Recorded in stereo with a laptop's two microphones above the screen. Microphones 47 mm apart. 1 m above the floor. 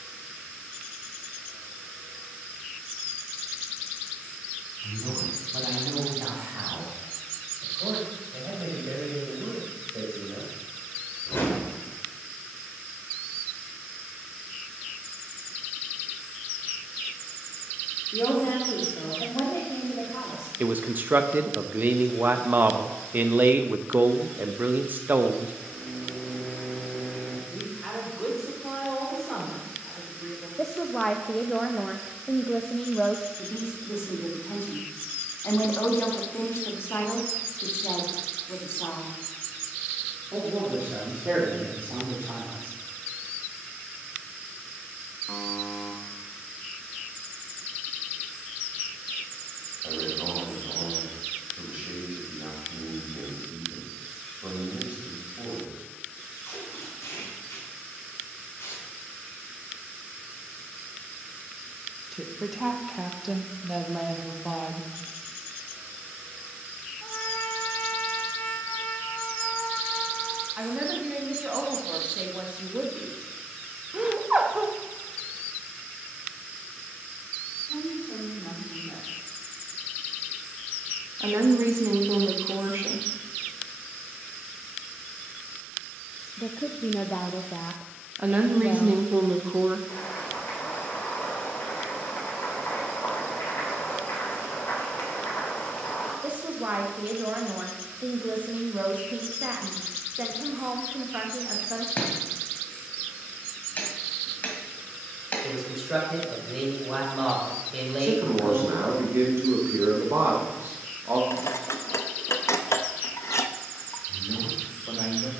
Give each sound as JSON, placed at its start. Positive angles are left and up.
{"t": 4.8, "sound": "a man speaking", "side_deg": -75, "distance_m": 3.5}
{"t": 7.6, "sound": "a man speaking", "side_deg": -85, "distance_m": 3.5}
{"t": 11.3, "sound": "a whoosh", "side_deg": 60, "distance_m": 1.5}
{"t": 18.1, "sound": "a woman speaking", "side_deg": 75, "distance_m": 2.5}
{"t": 20.6, "sound": "a man speaking", "side_deg": -40, "distance_m": 0.6}
{"t": 25.6, "sound": "a microwave", "side_deg": 0, "distance_m": 2.0}
{"t": 27.5, "sound": "a woman speaking", "side_deg": 10, "distance_m": 4.5}
{"t": 30.6, "sound": "a woman speaking", "side_deg": 10, "distance_m": 0.7}
{"t": 33.4, "sound": "a woman speaking", "side_deg": 55, "distance_m": 1.3}
{"t": 40.3, "sound": "a man speaking", "side_deg": -45, "distance_m": 2.5}
{"t": 45.3, "sound": "a buzzer", "side_deg": 0, "distance_m": 1.2}
{"t": 49.8, "sound": "a man speaking", "side_deg": -25, "distance_m": 4.0}
{"t": 56.4, "sound": "tape being pulled", "side_deg": 80, "distance_m": 3.5}
{"t": 62.1, "sound": "a woman speaking", "side_deg": -5, "distance_m": 0.7}
{"t": 67.0, "sound": "a trumpet", "side_deg": 65, "distance_m": 1.0}
{"t": 70.6, "sound": "a woman speaking", "side_deg": -25, "distance_m": 1.4}
{"t": 73.9, "sound": "laughter", "side_deg": -20, "distance_m": 1.4}
{"t": 77.7, "sound": "a woman speaking", "side_deg": 45, "distance_m": 2.5}
{"t": 81.2, "sound": "a woman speaking", "side_deg": -70, "distance_m": 1.2}
{"t": 86.4, "sound": "a woman speaking", "side_deg": 35, "distance_m": 0.6}
{"t": 88.2, "sound": "a woman speaking", "side_deg": -30, "distance_m": 0.9}
{"t": 89.9, "sound": "boiling", "side_deg": 70, "distance_m": 3.0}
{"t": 96.2, "sound": "a woman speaking", "side_deg": -35, "distance_m": 1.1}
{"t": 102.0, "sound": "chopping", "side_deg": 35, "distance_m": 1.3}
{"t": 105.4, "sound": "a man speaking", "side_deg": -5, "distance_m": 4.0}
{"t": 108.0, "sound": "a man speaking", "side_deg": -60, "distance_m": 1.3}
{"t": 111.3, "sound": "dishes clattering", "side_deg": 90, "distance_m": 0.5}
{"t": 114.1, "sound": "a man speaking", "side_deg": 15, "distance_m": 3.5}